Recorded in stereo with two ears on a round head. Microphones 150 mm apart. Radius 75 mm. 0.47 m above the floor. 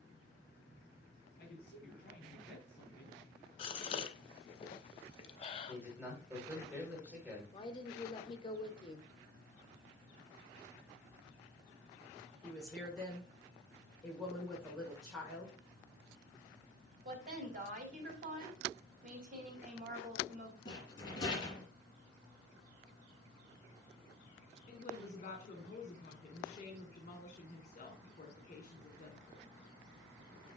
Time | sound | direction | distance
1.4 | a man speaking | 60° left (ahead or behind) | 4 m
3.6 | a gasp | 35° left (ahead or behind) | 0.6 m
5.7 | a man speaking | centre (ahead or behind) | 2.5 m
7.5 | a woman speaking | 30° left (ahead or behind) | 1.0 m
12.4 | a woman speaking | 5° left (ahead or behind) | 2 m
17.1 | a woman speaking | 50° right (ahead or behind) | 2.5 m
20.6 | a rattle | 25° left (ahead or behind) | 5 m
24.7 | a woman speaking | 45° left (ahead or behind) | 1.7 m